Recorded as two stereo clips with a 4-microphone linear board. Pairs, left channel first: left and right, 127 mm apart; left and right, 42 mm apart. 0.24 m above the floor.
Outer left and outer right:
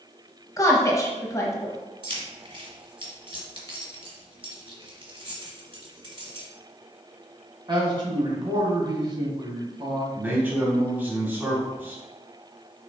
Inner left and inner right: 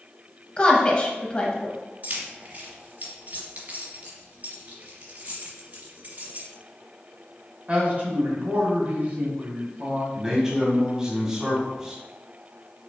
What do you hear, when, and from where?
0.6 s a woman speaking: 25° left (ahead or behind), 1.1 m
2.0 s keys jangling: 45° right (ahead or behind), 1.3 m
7.7 s a man speaking: 40° right (ahead or behind), 1.9 m
10.2 s a man speaking: 15° right (ahead or behind), 1.3 m